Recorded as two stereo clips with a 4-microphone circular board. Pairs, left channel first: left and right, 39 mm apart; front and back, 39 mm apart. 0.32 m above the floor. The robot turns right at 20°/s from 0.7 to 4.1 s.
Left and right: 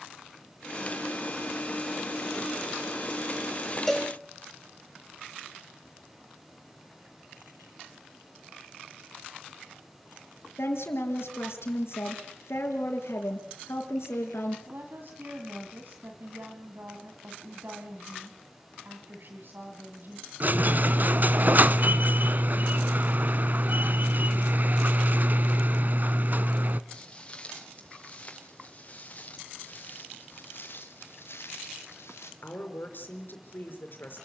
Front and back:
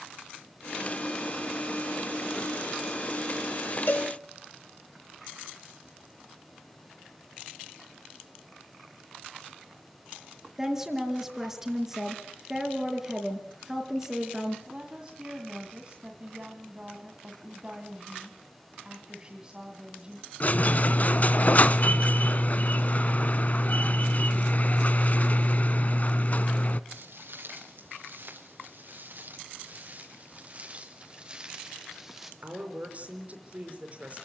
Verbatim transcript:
Then Sir Menelaus blessed him and said, Fair Lord of Heaven, help and save thine. Let us here notice that the young daughter of Udayagin, after she saw danger, our work seemed to please the trusty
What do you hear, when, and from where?
3.9 s a cowbell: 10° left, 1.8 m; by 4.1 s 15° left, 1.8 m
10.6 s a woman speaking: 100° left, 4 m
14.7 s a woman speaking: 115° right, 2.5 m
20.4 s a squeak: 50° right, 0.6 m
26.9 s footsteps: 155° left, 6.5 m; by 32.3 s 95° left, 3 m
32.4 s a woman speaking: 125° left, 5.5 m